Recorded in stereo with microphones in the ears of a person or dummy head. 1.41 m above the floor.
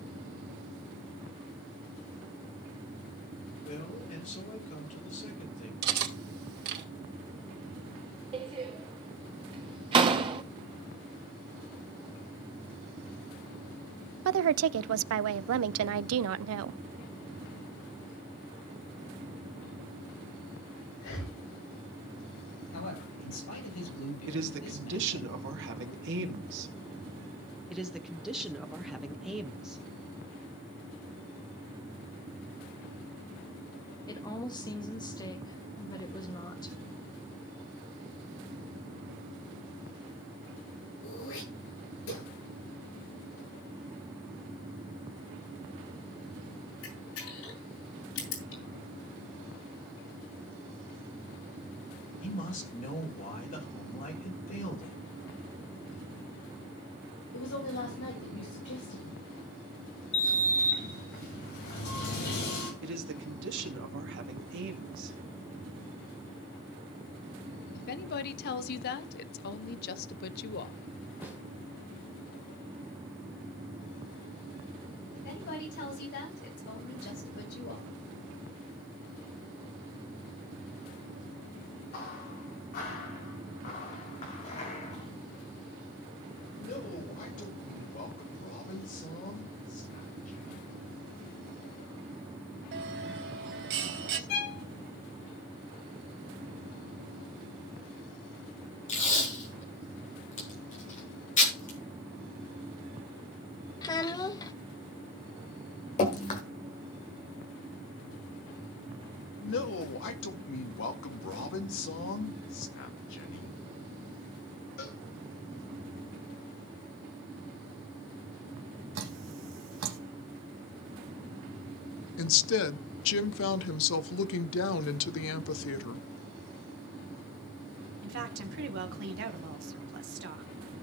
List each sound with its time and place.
3.6 s a man speaking: 40° left (ahead or behind), 4.5 m
5.8 s cutlery clinking: 55° right (ahead or behind), 2.5 m
8.3 s a door slam: 30° right (ahead or behind), 1.4 m
14.2 s a woman speaking: 80° right, 0.5 m
21.0 s breathing: 70° left (ahead or behind), 7.5 m
22.7 s a man speaking: 85° left, 9 m
24.3 s a man speaking: 70° right (ahead or behind), 2 m
27.7 s a man speaking: 5° right (ahead or behind), 0.9 m
34.1 s a woman speaking: 25° left (ahead or behind), 1.6 m
41.0 s throat clearing: 75° left (ahead or behind), 9 m
46.8 s a camera shutter: 75° left (ahead or behind), 6 m
52.2 s a man speaking: 45° left (ahead or behind), 4.5 m
57.3 s a woman speaking: 75° left (ahead or behind), 6 m
60.1 s a sliding door: 60° left (ahead or behind), 5 m
62.8 s a man speaking: 65° right (ahead or behind), 2.5 m
67.7 s a woman speaking: 60° left (ahead or behind), 0.9 m
71.2 s a snare drum: 5° right (ahead or behind), 3 m
75.1 s a woman speaking: 55° left (ahead or behind), 8.5 m
81.9 s footsteps: 55° left (ahead or behind), 7.5 m; by 85.1 s 30° left (ahead or behind), 4.5 m
86.6 s a man speaking: 45° left (ahead or behind), 5 m
92.7 s a bell: 45° right (ahead or behind), 1.2 m
94.3 s a violin: 55° left (ahead or behind), 6.5 m
98.9 s tape being pulled: 40° left (ahead or behind), 3.5 m
103.8 s a child speaking: 20° left (ahead or behind), 1.0 m
106.0 s dripping: 30° left (ahead or behind), 1.6 m
109.4 s a man speaking: 70° left (ahead or behind), 2.0 m
114.8 s a cowbell: 55° left (ahead or behind), 4 m
119.0 s dripping: 70° right (ahead or behind), 1.8 m
122.2 s a woman speaking: 75° left (ahead or behind), 0.8 m
128.0 s a woman speaking: 60° right (ahead or behind), 1.6 m